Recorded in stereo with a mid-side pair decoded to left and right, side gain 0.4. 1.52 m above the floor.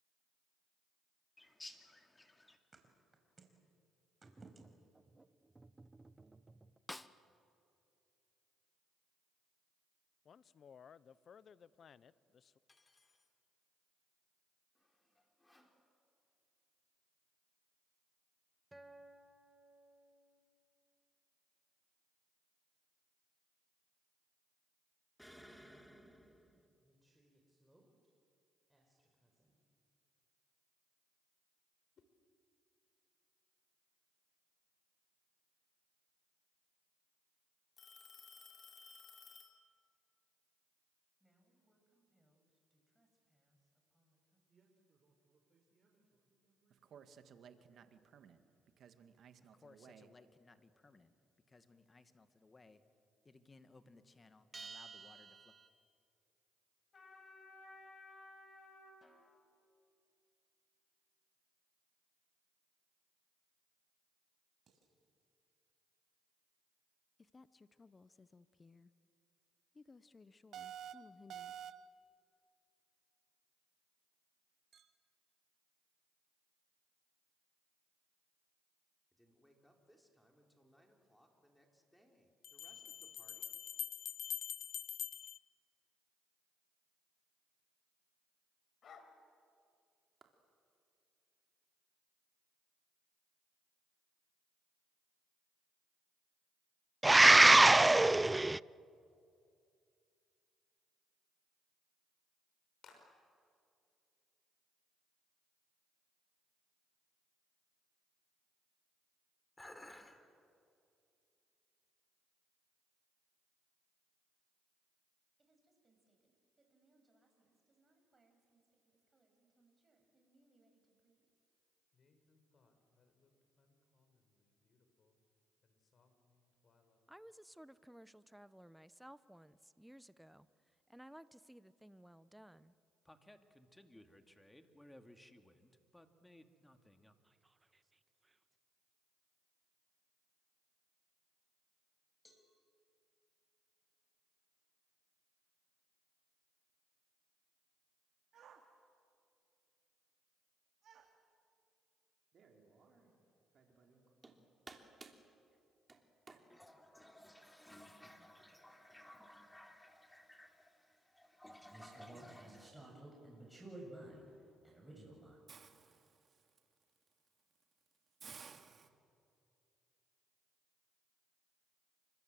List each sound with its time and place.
1.4 s a bird: 25° left, 2.5 m
2.7 s a thud: 30° right, 5 m
4.2 s tapping: 20° right, 1.0 m
6.9 s a snare drum: 15° left, 1.1 m
10.2 s a man speaking: 60° left, 0.8 m
12.7 s cutlery clinking: 30° left, 3 m
14.8 s sawing: 20° left, 4.5 m
18.7 s a guitar: 5° right, 3 m
25.2 s an explosion: 5° left, 3 m
26.8 s a woman speaking: 5° right, 5 m
32.0 s a whoosh: 60° left, 3 m
37.8 s a phone ringing: 55° left, 3 m
41.2 s a woman speaking: straight ahead, 8.5 m
44.5 s a man speaking: 40° right, 5 m
46.7 s a man speaking: 60° right, 2.0 m
49.4 s a man speaking: 30° left, 1.9 m
54.5 s a bell: 25° right, 2 m
56.9 s a trumpet: 45° left, 8.5 m
59.0 s a snare drum: 35° left, 5 m
64.7 s dishes clattering: 55° right, 8 m
67.2 s a woman speaking: 30° left, 0.9 m
70.5 s an alarm: 70° right, 0.9 m
74.7 s a clink: 50° right, 2.5 m
79.1 s a man speaking: 5° left, 4.5 m
82.4 s a bell: 65° left, 0.8 m
88.8 s a dog barking: 65° left, 3.5 m
90.2 s a clap: 45° right, 3.5 m
97.0 s a scream: 10° right, 0.5 m
102.8 s a clap: 65° left, 6 m
109.6 s dishes clattering: 15° left, 3.5 m
115.4 s a woman speaking: 25° right, 7.5 m
121.9 s a man speaking: 55° left, 5 m
127.1 s a woman speaking: straight ahead, 0.9 m
133.1 s a man speaking: 15° left, 2.5 m
137.2 s whispering: 20° right, 1.5 m
142.2 s a cowbell: 25° left, 4 m
148.3 s a shout: 65° right, 2.5 m
152.3 s a man speaking: 55° right, 5 m
154.2 s hammering: 25° right, 3.5 m
156.5 s a toilet flushing: 10° left, 3 m
161.7 s a man speaking: 5° right, 8 m
165.5 s a hiss: 45° right, 2 m